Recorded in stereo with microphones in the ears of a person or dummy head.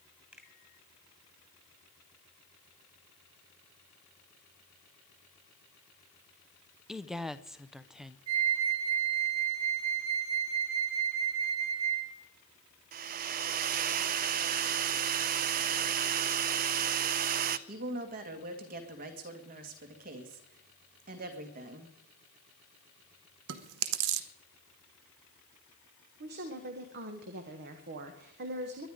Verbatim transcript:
Egad, said D'Artagnan. He will know better where to get the right sort of nurse for the case, and everything. We shall never get on together, therefore, and there is no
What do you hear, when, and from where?
0.3 s a finger snap: 10° right (ahead or behind), 2 m
6.9 s a woman speaking: 5° right (ahead or behind), 0.7 m
8.3 s a flute: 75° right (ahead or behind), 4 m
12.9 s a hair dryer: 45° right (ahead or behind), 0.6 m
17.7 s a woman speaking: 45° right (ahead or behind), 2 m
23.5 s chewing: 70° right (ahead or behind), 1.1 m
26.2 s a woman speaking: 50° right (ahead or behind), 1.6 m